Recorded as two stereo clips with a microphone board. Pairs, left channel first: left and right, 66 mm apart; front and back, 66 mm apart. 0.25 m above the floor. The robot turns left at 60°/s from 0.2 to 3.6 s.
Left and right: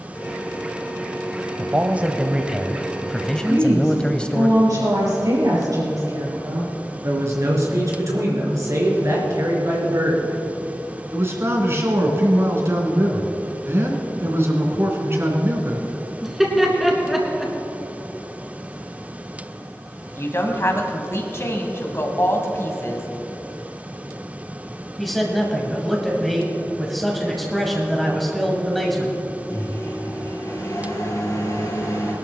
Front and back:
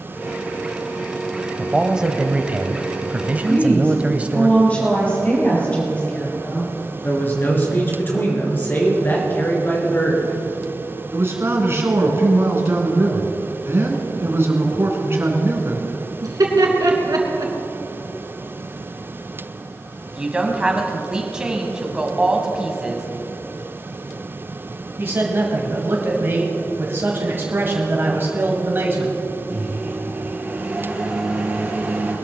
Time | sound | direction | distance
1.6 | a man speaking | 95° right | 1.0 m
3.5 | a woman speaking | 60° right | 5.5 m
7.0 | a man speaking | 55° right | 3.5 m
11.1 | a man speaking | 130° right | 2.5 m
16.2 | laughter | 175° right | 3 m
20.1 | a woman speaking | 105° left | 1.8 m
25.0 | a man speaking | straight behind | 1.7 m
29.5 | a microwave | 115° left | 5 m